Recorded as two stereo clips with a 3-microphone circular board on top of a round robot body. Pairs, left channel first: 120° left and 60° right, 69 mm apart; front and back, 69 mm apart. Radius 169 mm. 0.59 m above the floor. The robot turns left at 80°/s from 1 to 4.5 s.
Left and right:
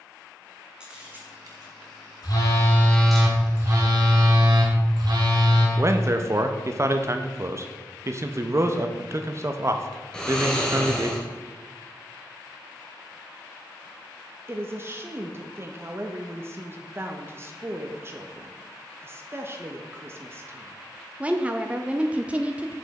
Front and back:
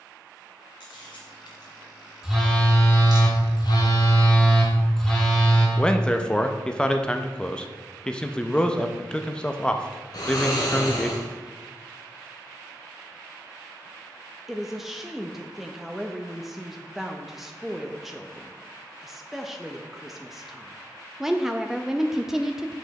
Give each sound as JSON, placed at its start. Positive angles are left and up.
{"t": 0.8, "sound": "a camera shutter", "azimuth_deg": 20, "distance_m": 1.3}
{"t": 2.2, "sound": "a phone buzzing", "azimuth_deg": 100, "distance_m": 2.0}
{"t": 5.8, "sound": "a man speaking", "azimuth_deg": -70, "distance_m": 0.7}
{"t": 10.1, "sound": "snoring", "azimuth_deg": 40, "distance_m": 0.6}
{"t": 14.5, "sound": "a woman speaking", "azimuth_deg": -95, "distance_m": 0.8}
{"t": 21.2, "sound": "a woman speaking", "azimuth_deg": -100, "distance_m": 0.7}